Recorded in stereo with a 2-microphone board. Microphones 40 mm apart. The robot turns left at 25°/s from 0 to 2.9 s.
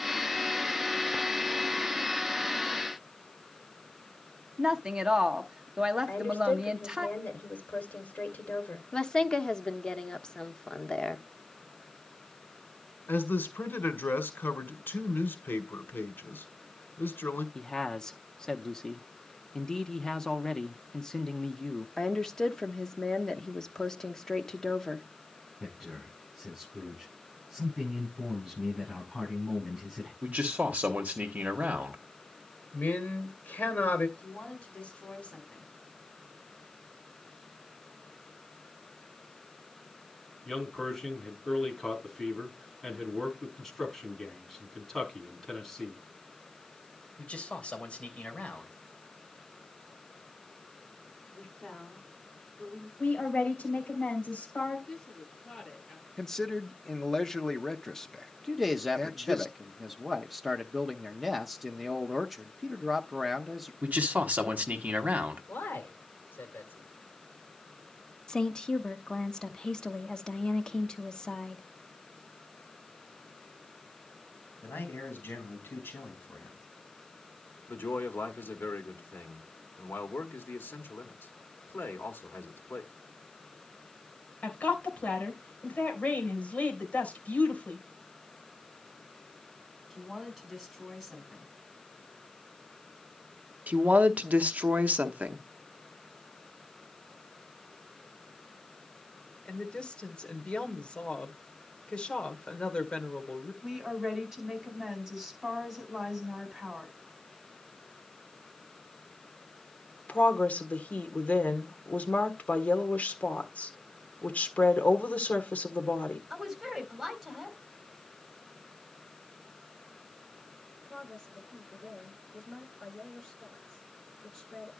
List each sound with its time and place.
4.6 s a woman speaking: 15° right (ahead or behind), 0.9 m
6.1 s a woman speaking: 55° left (ahead or behind), 1.7 m
8.9 s a woman speaking: 20° left (ahead or behind), 0.9 m
13.1 s a man speaking: 60° left (ahead or behind), 2.0 m
17.6 s a man speaking: 20° left (ahead or behind), 0.6 m
22.0 s a woman speaking: 15° left (ahead or behind), 1.1 m
25.6 s a man speaking: 10° right (ahead or behind), 6 m
30.2 s a man speaking: 35° right (ahead or behind), 1.3 m
32.7 s a man speaking: 55° left (ahead or behind), 1.6 m
34.2 s a woman speaking: 25° left (ahead or behind), 5.5 m
40.5 s a man speaking: 5° left (ahead or behind), 4 m
47.2 s a man speaking: 30° left (ahead or behind), 3 m
51.3 s a woman speaking: 15° left (ahead or behind), 6 m
53.0 s a woman speaking: 35° left (ahead or behind), 3.5 m
54.9 s a woman speaking: 5° left (ahead or behind), 7.5 m
56.2 s a man speaking: 15° left (ahead or behind), 0.6 m
58.5 s a man speaking: centre (ahead or behind), 0.7 m
63.8 s a man speaking: 40° right (ahead or behind), 1.5 m
65.5 s a man speaking: 65° left (ahead or behind), 2.5 m
68.3 s a woman speaking: 20° left (ahead or behind), 1.1 m
74.6 s a man speaking: 60° left (ahead or behind), 3.5 m
77.7 s a man speaking: 60° left (ahead or behind), 1.8 m
84.4 s a woman speaking: 35° left (ahead or behind), 3.5 m
89.9 s a woman speaking: centre (ahead or behind), 5.5 m
93.7 s a woman speaking: 40° right (ahead or behind), 0.9 m
99.5 s a woman speaking: 25° left (ahead or behind), 1.9 m
103.6 s a woman speaking: 10° right (ahead or behind), 4.5 m
110.1 s a woman speaking: 40° left (ahead or behind), 1.7 m
116.3 s a woman speaking: 10° right (ahead or behind), 4 m
120.8 s a woman speaking: centre (ahead or behind), 8.5 m